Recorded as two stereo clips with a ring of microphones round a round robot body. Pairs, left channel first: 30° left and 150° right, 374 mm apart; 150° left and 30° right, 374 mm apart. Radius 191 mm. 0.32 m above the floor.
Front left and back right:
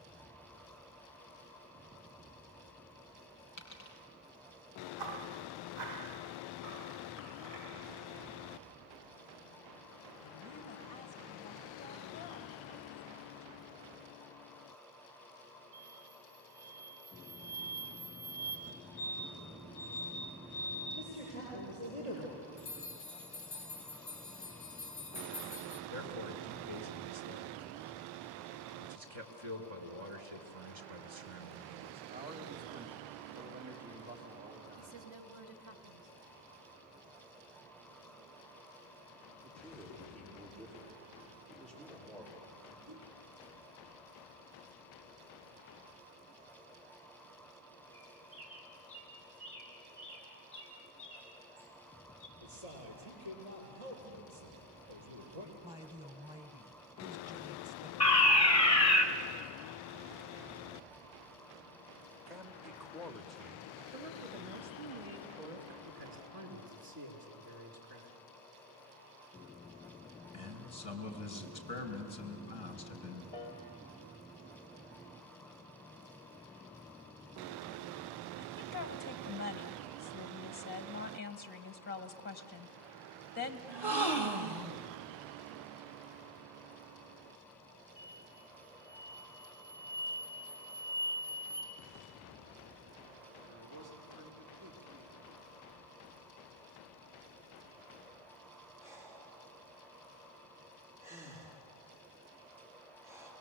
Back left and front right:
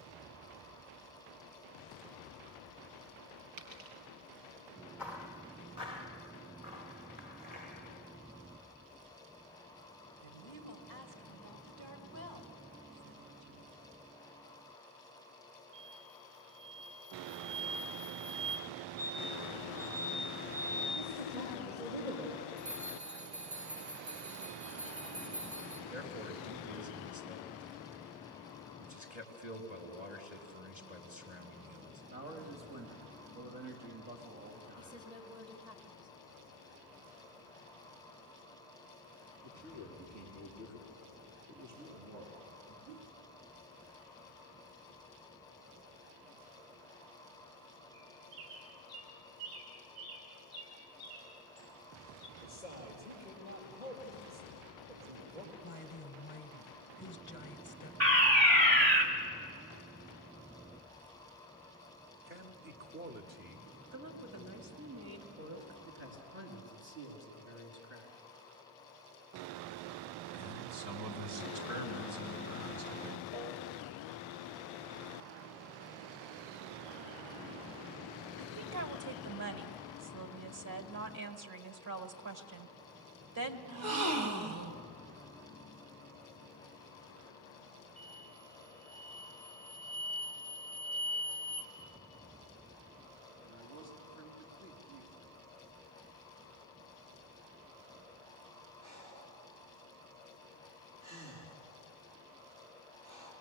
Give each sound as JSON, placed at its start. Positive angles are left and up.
{"t": 3.6, "sound": "a dropped coin", "azimuth_deg": -15, "distance_m": 3.5}
{"t": 5.0, "sound": "footsteps", "azimuth_deg": -120, "distance_m": 1.1}
{"t": 10.2, "sound": "a woman speaking", "azimuth_deg": -35, "distance_m": 2.0}
{"t": 15.7, "sound": "an explosion", "azimuth_deg": -115, "distance_m": 1.9}
{"t": 18.7, "sound": "a fire alarm", "azimuth_deg": -120, "distance_m": 6.5}
{"t": 20.9, "sound": "a woman speaking", "azimuth_deg": -95, "distance_m": 7.5}
{"t": 22.6, "sound": "a bell", "azimuth_deg": -25, "distance_m": 4.0}
{"t": 25.9, "sound": "a man speaking", "azimuth_deg": -100, "distance_m": 3.5}
{"t": 32.1, "sound": "a man speaking", "azimuth_deg": -90, "distance_m": 1.7}
{"t": 34.8, "sound": "a woman speaking", "azimuth_deg": -105, "distance_m": 2.5}
{"t": 39.4, "sound": "a man speaking", "azimuth_deg": -75, "distance_m": 6.5}
{"t": 42.9, "sound": "a whoosh", "azimuth_deg": -95, "distance_m": 2.5}
{"t": 47.9, "sound": "a bird", "azimuth_deg": -30, "distance_m": 8.5}
{"t": 52.4, "sound": "a man speaking", "azimuth_deg": -95, "distance_m": 8.0}
{"t": 55.6, "sound": "a woman speaking", "azimuth_deg": 140, "distance_m": 1.3}
{"t": 58.0, "sound": "a fire alarm", "azimuth_deg": -30, "distance_m": 2.5}
{"t": 62.3, "sound": "a man speaking", "azimuth_deg": -60, "distance_m": 1.3}
{"t": 63.9, "sound": "a woman speaking", "azimuth_deg": -65, "distance_m": 2.0}
{"t": 65.8, "sound": "a man speaking", "azimuth_deg": -90, "distance_m": 4.5}
{"t": 70.3, "sound": "a man speaking", "azimuth_deg": -45, "distance_m": 3.5}
{"t": 73.3, "sound": "a piano", "azimuth_deg": -50, "distance_m": 5.0}
{"t": 78.4, "sound": "a woman speaking", "azimuth_deg": -30, "distance_m": 1.7}
{"t": 83.7, "sound": "a gasp", "azimuth_deg": -65, "distance_m": 1.6}
{"t": 88.0, "sound": "an explosion", "azimuth_deg": -105, "distance_m": 4.5}
{"t": 93.4, "sound": "a man speaking", "azimuth_deg": -90, "distance_m": 3.5}
{"t": 98.8, "sound": "breathing", "azimuth_deg": -80, "distance_m": 5.5}